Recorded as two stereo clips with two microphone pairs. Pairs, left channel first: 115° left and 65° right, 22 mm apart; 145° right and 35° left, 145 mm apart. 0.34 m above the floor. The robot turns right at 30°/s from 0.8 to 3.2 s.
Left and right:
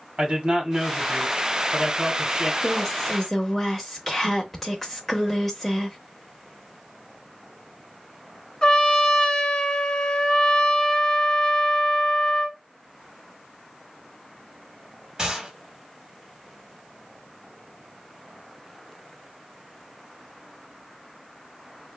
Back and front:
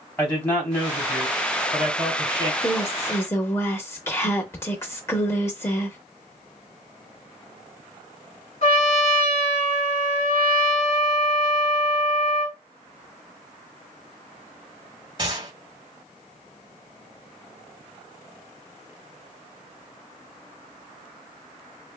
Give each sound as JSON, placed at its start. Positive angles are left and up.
{"t": 0.2, "sound": "a man speaking", "azimuth_deg": -70, "distance_m": 2.0}
{"t": 2.6, "sound": "a woman speaking", "azimuth_deg": 155, "distance_m": 0.8}
{"t": 8.6, "sound": "a trumpet", "azimuth_deg": 170, "distance_m": 0.8}
{"t": 15.2, "sound": "a gunshot", "azimuth_deg": -5, "distance_m": 1.9}